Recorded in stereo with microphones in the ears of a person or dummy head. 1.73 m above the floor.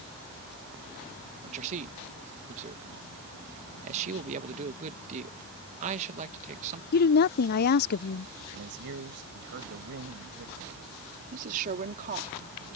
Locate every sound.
1.4 s a man speaking: 35° right (ahead or behind)
6.9 s a woman speaking: 50° left (ahead or behind)
8.5 s a man speaking: 65° right (ahead or behind)
11.3 s a woman speaking: 40° right (ahead or behind)